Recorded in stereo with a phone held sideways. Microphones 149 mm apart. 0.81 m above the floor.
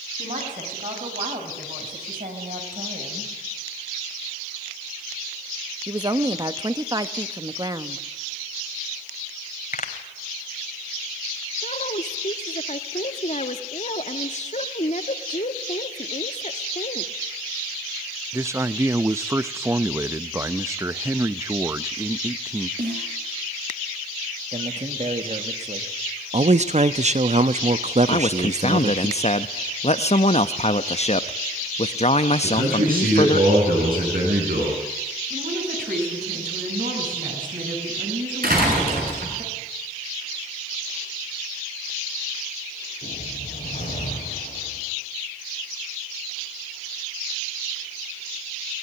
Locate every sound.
0.2 s a woman speaking: 60° right (ahead or behind), 6 m; by 3.3 s 80° right, 4.5 m
5.9 s a woman speaking: 30° right (ahead or behind), 0.9 m
9.7 s a pop: 75° left (ahead or behind), 2 m
11.6 s a woman speaking: 55° left (ahead or behind), 1.3 m
18.3 s a man speaking: 20° right (ahead or behind), 0.5 m
22.8 s a snare drum: 80° right, 4.5 m
24.5 s a man speaking: 50° right (ahead or behind), 1.6 m
26.3 s a man speaking: 50° right (ahead or behind), 0.7 m
28.1 s a man speaking: 50° left (ahead or behind), 0.7 m
32.4 s a man speaking: 85° right, 9 m
35.3 s a woman speaking: 75° right (ahead or behind), 6.5 m
38.4 s a door slam: 85° right, 7.5 m
43.0 s a whoosh: 55° left (ahead or behind), 7 m